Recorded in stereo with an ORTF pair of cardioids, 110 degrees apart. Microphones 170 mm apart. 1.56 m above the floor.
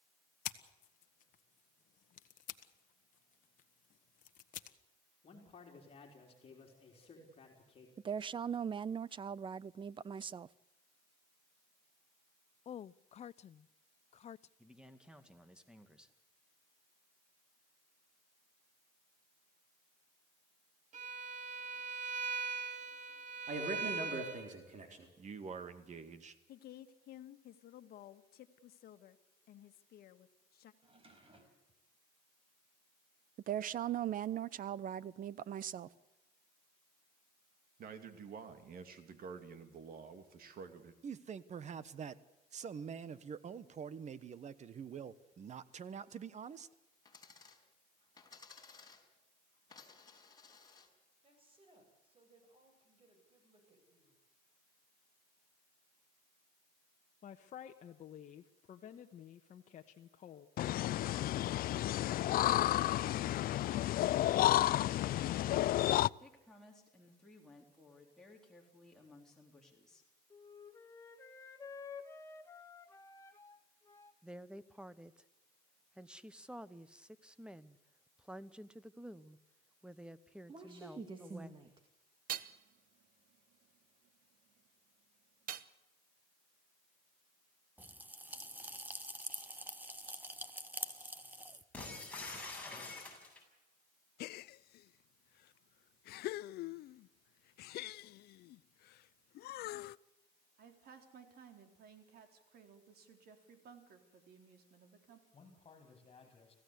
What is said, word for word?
One part of his address gave us a certain gratification. But there shall no man nor child ride with me but myself. Oh, Carton, Carton. He began counting on his fingers. I have written a number of things in connection. You are engaged. He gave him his little bowl tipped with silver and his spear with shining. But there shall no man nor child ride with me but myself. Neither do I, answered the guardian of the law with a shrug of it. You think perhaps that some man of your own party may be elected who will not turn out to be honest? My fright, I believe, prevented me from catching cold. Dick promised, and the three went forward very carefully among some bushes. There they parted, and she saw these six men plunge into the gloom, where they appeared Why to melt he away. My time in playing cat's cradle with Sir Geoffrey Bunker for the amusement of the company. One part of his address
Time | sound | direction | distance
0.5 | scissors | 55° left | 1.4 m
5.2 | a man speaking | 35° left | 4 m
8.0 | a woman speaking | 30° right | 0.5 m
12.7 | a woman speaking | 40° left | 0.6 m
14.6 | a man speaking | 5° right | 2 m
20.9 | a violin | 50° right | 3.5 m
23.5 | a man speaking | 45° right | 4 m
25.2 | a man speaking | 45° right | 2.0 m
26.5 | a woman speaking | 65° left | 1.7 m
30.8 | a drawer | 30° right | 5 m
33.4 | a woman speaking | 55° right | 0.8 m
37.8 | a man speaking | 55° right | 3 m
41.0 | a man speaking | 40° right | 1.2 m
47.0 | a dropped coin | 25° left | 4.5 m
51.2 | a woman speaking | 30° right | 8 m
57.2 | a woman speaking | 50° left | 1.3 m
60.6 | laughter | 60° left | 0.5 m
66.2 | a woman speaking | 5° left | 4 m
70.3 | a flute | 15° left | 2 m
74.2 | a woman speaking | 5° right | 1.0 m
80.5 | a woman speaking | 30° right | 2.5 m
82.3 | hammering | 55° right | 1.1 m
87.8 | a pop | 10° right | 1.4 m
91.7 | breaking glass | 10° left | 7.5 m
94.2 | a gasp | 70° left | 0.5 m
100.6 | a woman speaking | 65° right | 4 m
105.3 | a man speaking | 35° left | 9.5 m